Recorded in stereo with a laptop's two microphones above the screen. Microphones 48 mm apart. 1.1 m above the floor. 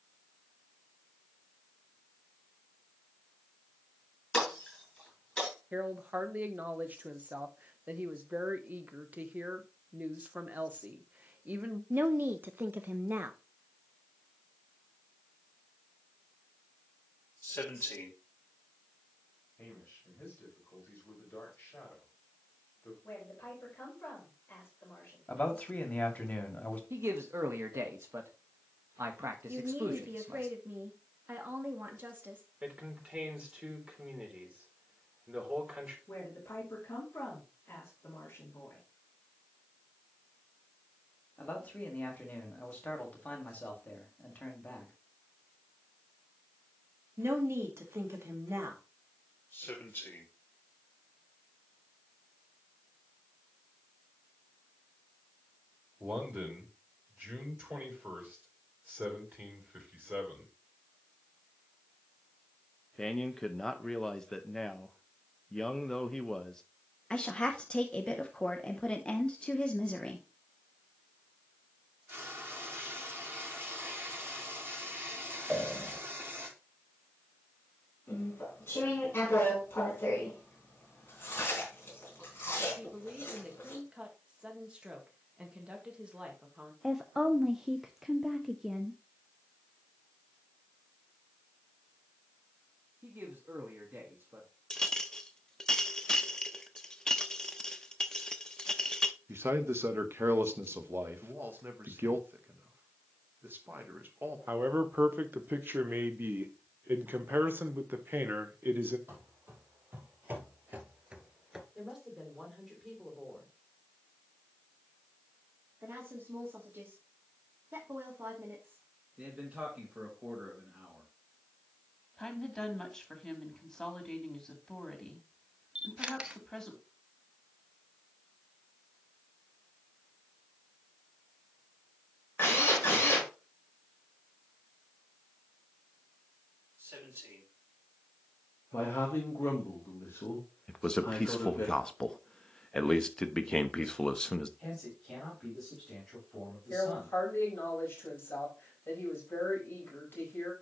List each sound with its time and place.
4.3 s breaking glass: 20° left (ahead or behind), 5.5 m
5.7 s a woman speaking: 40° right (ahead or behind), 0.8 m
11.9 s a woman speaking: 50° right (ahead or behind), 0.5 m
17.4 s a man speaking: 65° left (ahead or behind), 1.6 m
19.6 s a man speaking: 55° left (ahead or behind), 4.5 m
23.0 s a woman speaking: 50° left (ahead or behind), 5 m
25.3 s a man speaking: 35° left (ahead or behind), 2 m
26.9 s a man speaking: 75° right (ahead or behind), 1.4 m
29.5 s a woman speaking: 50° right (ahead or behind), 2 m
32.6 s a man speaking: 25° right (ahead or behind), 3.5 m
36.1 s a woman speaking: 60° left (ahead or behind), 3 m
41.4 s a man speaking: 35° left (ahead or behind), 1.8 m
47.2 s a woman speaking: 75° right (ahead or behind), 1.9 m
49.5 s a man speaking: 45° left (ahead or behind), 0.9 m
56.0 s a man speaking: 40° right (ahead or behind), 4 m
63.0 s a man speaking: 15° left (ahead or behind), 1.0 m
67.1 s a woman speaking: 20° left (ahead or behind), 0.7 m
72.1 s frying: 50° right (ahead or behind), 3.5 m
75.5 s a pop: 10° left (ahead or behind), 3 m
78.1 s chewing: 55° left (ahead or behind), 3.5 m
82.8 s a woman speaking: 25° right (ahead or behind), 1.6 m
86.8 s a woman speaking: 10° right (ahead or behind), 0.5 m
93.0 s a man speaking: 55° right (ahead or behind), 1.5 m
94.7 s a clink: 15° left (ahead or behind), 0.8 m
99.3 s a man speaking: 60° right (ahead or behind), 1.0 m
101.2 s a man speaking: 50° right (ahead or behind), 1.2 m
104.5 s a man speaking: 50° right (ahead or behind), 0.9 m
109.1 s running footsteps: 60° right (ahead or behind), 2.5 m; by 111.7 s 5° right (ahead or behind), 1.1 m
111.8 s a woman speaking: 5° right (ahead or behind), 3 m
115.8 s a woman speaking: 60° right (ahead or behind), 1.8 m
119.2 s a man speaking: 25° right (ahead or behind), 1.9 m
122.2 s a woman speaking: 15° left (ahead or behind), 3 m
125.8 s a camera shutter: 25° right (ahead or behind), 0.6 m
132.4 s a drill: 50° left (ahead or behind), 3.5 m
136.8 s a man speaking: 75° right (ahead or behind), 2 m
138.7 s a man speaking: 65° left (ahead or behind), 1.6 m
140.7 s a man speaking: 20° left (ahead or behind), 0.9 m
144.6 s a man speaking: 5° left (ahead or behind), 4 m
146.7 s a woman speaking: 50° left (ahead or behind), 4.5 m